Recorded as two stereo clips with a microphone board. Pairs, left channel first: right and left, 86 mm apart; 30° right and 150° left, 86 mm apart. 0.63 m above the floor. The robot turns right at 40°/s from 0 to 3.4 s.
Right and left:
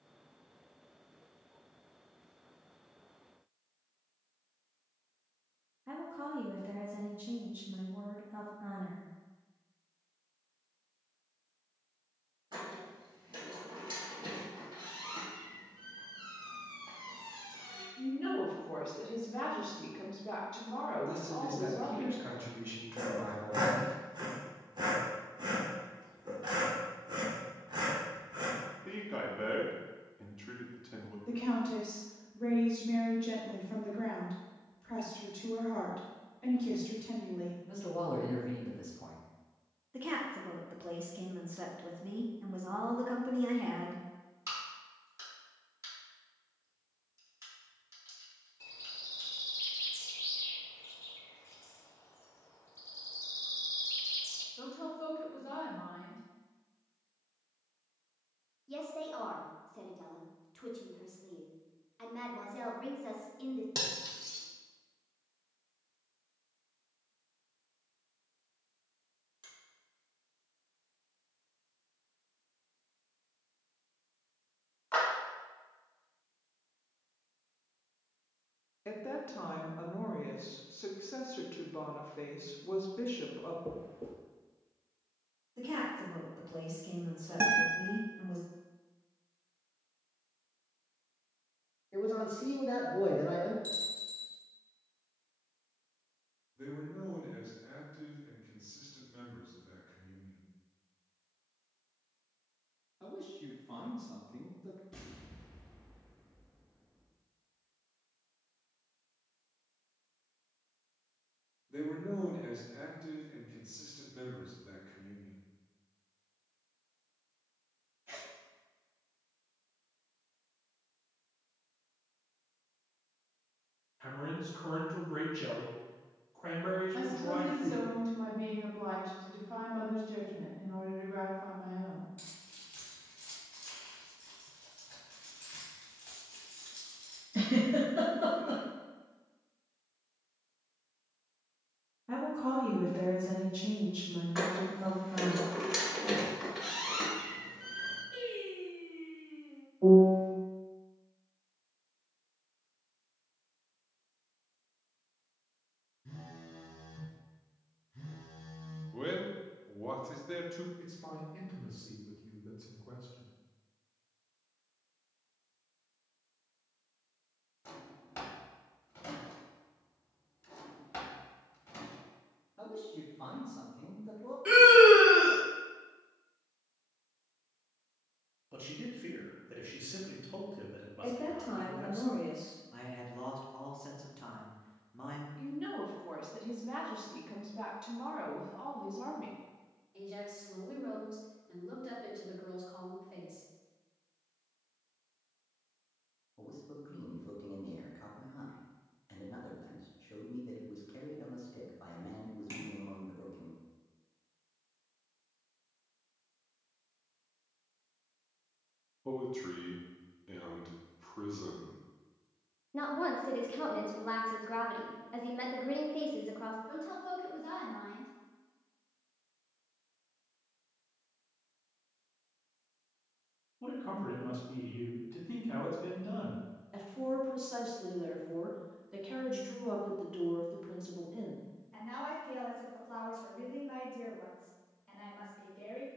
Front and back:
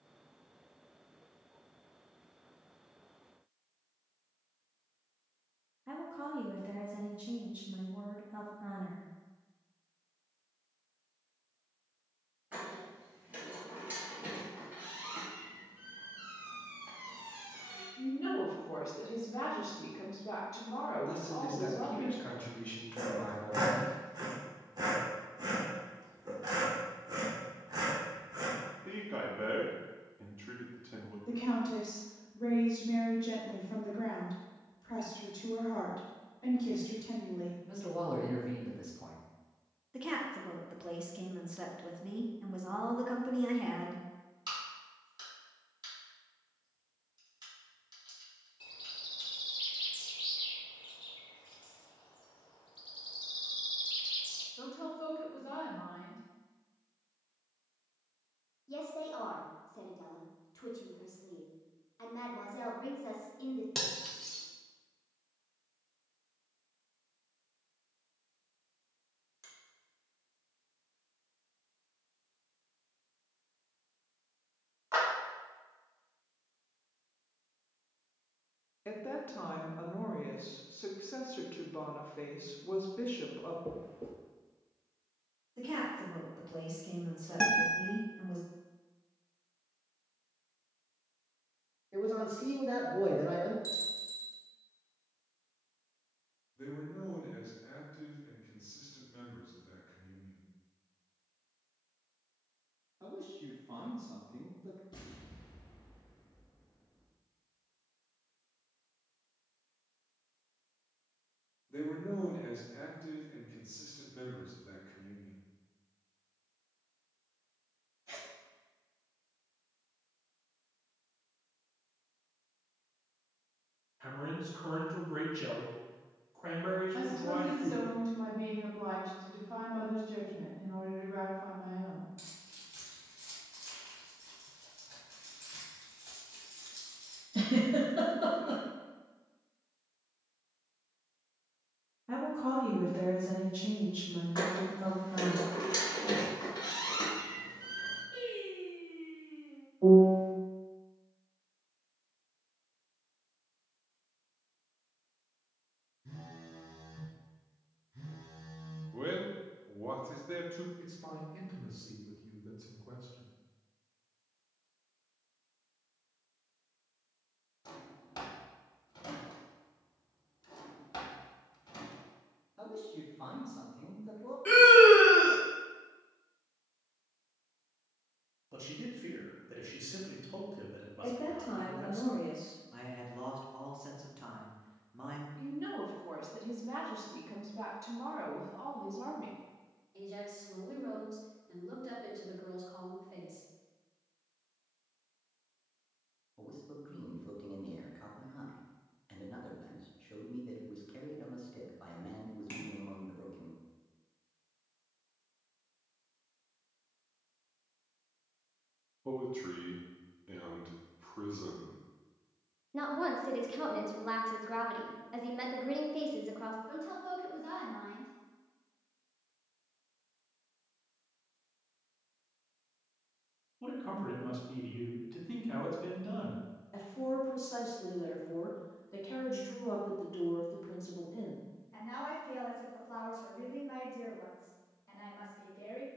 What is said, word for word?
I will call you if there is any change, my word of honor. No, of course, that His Majesty comes back tomorrow with Listen, all is his that Peter's army. contribution to the Bible Belt? Speak, I beg, entreated the Tin The Woodman. Countess raised Mary gently from the ground, pressed her to her heart, and kissed her tenderly. Mister Waller intervened at this point. The cats about the place came and slept with me, and was all the company I had. Don't tell folk it was I, mind. Yes, they are, said Adela, twitching her sleeve. And Mademoiselle brings us in this... At that time Honorius, successor to Boniface, was bishop of... The cats about the place came and slept with me, and was... It was on seeing that boy that I un... They were known as active and consistent members of that communion. I wish you'd find something that... They were known as active and consistent members of that communion. Tamarinds, currant, or grape jelly, cranberries, I or suppose dried it is fruit. owing to my being obliged to defy mother's judgment in order to gratify my own. I will call you if there is any change, my word of honor. Well, what is there to... It's my intimacy with you that's in question. I wish you'd find something that will... But she did fear that if she simply told him that it must At be that done, time, he would have... Honorius... I had lost all sense of time. My... You know, of course, that His Majesty comes back tomorrow with all his army. Ajax slowly rose and looked up into the girl's calm face. A wisp of green floating in the air caught my eye, and another glance showed me that it was carried on a stick by a man who was moving among the broken... Poetry and prison. Not once did his countenance relax its gravity as he met the grinning faces across... Don't tell folk it was I, mind. What a comfort it must be to you to think how it's been done. At four precisely, therefore, the carriage drew up at the door of the principal inn. And now I feel as if the flowers were really my dear ones, and I must be very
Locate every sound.
5.9 s a woman speaking: 110° left, 0.6 m
12.5 s a squeak: 80° left, 1.7 m
18.0 s a woman speaking: 20° right, 0.7 m
21.1 s a man speaking: 35° left, 0.9 m
23.0 s sawing: 115° left, 0.8 m
28.9 s a man speaking: 170° left, 0.7 m
31.3 s a woman speaking: 20° right, 1.1 m
37.6 s a man speaking: 145° right, 1.4 m
39.9 s a woman speaking: 90° left, 0.6 m
44.5 s a crack: 140° left, 1.4 m
48.6 s a bird: 35° right, 0.6 m
54.6 s a woman speaking: 60° right, 0.8 m
58.7 s a woman speaking: 5° right, 0.8 m
63.8 s cutlery clinking: 55° left, 0.7 m
69.4 s a finger snap: 110° left, 1.1 m
74.9 s a clap: 160° right, 2.0 m
78.8 s a woman speaking: 70° right, 0.6 m
83.7 s a dropped coin: 105° left, 0.7 m
85.6 s a woman speaking: 125° left, 1.5 m
87.4 s a guitar: 40° left, 0.6 m
91.9 s a man speaking: 155° right, 1.0 m
93.6 s a bell: 25° right, 1.0 m
96.6 s a man speaking: 30° left, 1.4 m
103.0 s a man speaking: 175° left, 1.2 m
104.9 s an explosion: 10° right, 0.7 m
111.7 s a man speaking: 20° left, 1.5 m
118.1 s tearing paper: 145° left, 1.5 m
124.0 s a man speaking: 175° right, 1.4 m
126.9 s a woman speaking: 125° left, 0.9 m
132.2 s keys jangling: 160° right, 1.4 m
137.3 s a giggle: 150° left, 1.6 m
142.1 s a woman speaking: 115° left, 0.9 m
144.3 s a squeak: straight ahead, 0.8 m
148.1 s singing: 175° left, 1.8 m
149.8 s a piano: 125° left, 1.1 m
156.1 s a phone buzzing: 165° right, 1.8 m
158.9 s a man speaking: 175° left, 0.6 m
160.8 s a man speaking: 165° left, 1.7 m
167.7 s a drawer: 35° right, 0.7 m
172.6 s a man speaking: 145° right, 1.6 m
174.4 s a scream: 25° left, 1.2 m
178.5 s a man speaking: 140° left, 0.8 m
181.0 s a woman speaking: straight ahead, 1.2 m
182.7 s a man speaking: 155° right, 0.7 m
185.4 s a woman speaking: 165° left, 0.9 m
189.9 s a woman speaking: 165° left, 1.8 m
196.4 s a man speaking: 105° right, 0.8 m
202.5 s tapping: 40° left, 1.1 m
209.1 s a man speaking: straight behind, 0.5 m
212.7 s a woman speaking: 135° right, 0.6 m
216.7 s a woman speaking: 155° right, 1.3 m
223.6 s a man speaking: 120° right, 1.1 m
226.7 s a woman speaking: 10° left, 0.9 m
231.7 s a woman speaking: 25° right, 1.3 m